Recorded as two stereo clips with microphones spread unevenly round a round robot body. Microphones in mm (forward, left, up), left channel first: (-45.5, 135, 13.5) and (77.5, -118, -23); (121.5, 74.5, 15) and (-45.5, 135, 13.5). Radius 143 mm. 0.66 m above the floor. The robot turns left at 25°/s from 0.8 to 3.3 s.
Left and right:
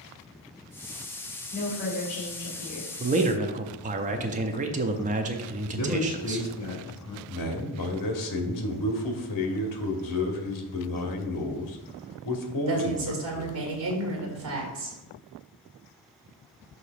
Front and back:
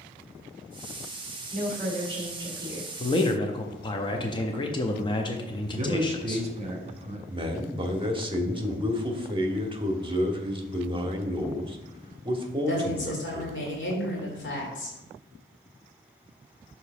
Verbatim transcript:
No further change appeared. The later medical papyri contain a great deal of magic and incantations. Men, by their sins and willful failure to observe his benign laws, were thwarted. Doesn't insist on remaining ignorant of the facts.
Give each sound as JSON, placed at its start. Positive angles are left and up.
{"t": 1.5, "sound": "a woman speaking", "azimuth_deg": 120, "distance_m": 2.0}
{"t": 3.0, "sound": "a man speaking", "azimuth_deg": -55, "distance_m": 0.5}
{"t": 5.6, "sound": "a man speaking", "azimuth_deg": 120, "distance_m": 1.4}
{"t": 7.3, "sound": "a man speaking", "azimuth_deg": 100, "distance_m": 1.3}
{"t": 12.7, "sound": "a woman speaking", "azimuth_deg": -40, "distance_m": 2.0}